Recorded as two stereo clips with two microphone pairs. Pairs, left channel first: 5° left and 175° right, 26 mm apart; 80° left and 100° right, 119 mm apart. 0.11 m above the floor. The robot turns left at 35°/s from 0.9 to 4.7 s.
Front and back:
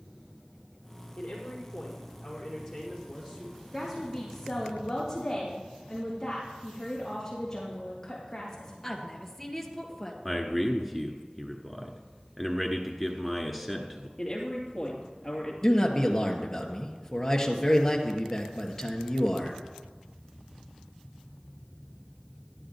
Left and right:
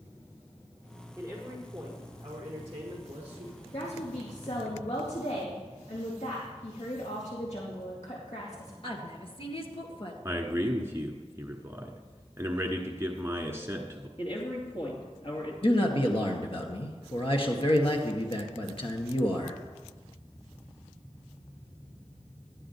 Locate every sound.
1.2 s a man speaking: 30° right, 5.5 m; by 3.6 s 120° right, 5.5 m
3.7 s a woman speaking: 110° left, 4.5 m; by 8.7 s 75° left, 4.5 m
8.8 s a woman speaking: 85° left, 2.0 m
10.2 s a man speaking: 105° right, 1.1 m
14.2 s a man speaking: 70° left, 2.5 m
15.6 s a man speaking: 75° left, 1.9 m